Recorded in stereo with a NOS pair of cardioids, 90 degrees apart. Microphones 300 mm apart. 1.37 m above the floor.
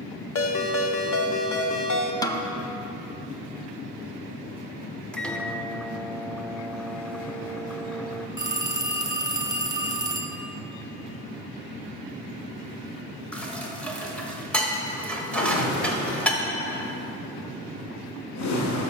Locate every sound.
0.3 s a ringtone: 45° left, 0.8 m
2.2 s a snare drum: 10° left, 0.5 m
5.1 s a microwave: 5° left, 0.6 m
8.4 s a phone ringing: 15° right, 0.8 m
13.3 s dishes clattering: 5° left, 1.1 m
15.3 s a whoosh: 60° left, 1.1 m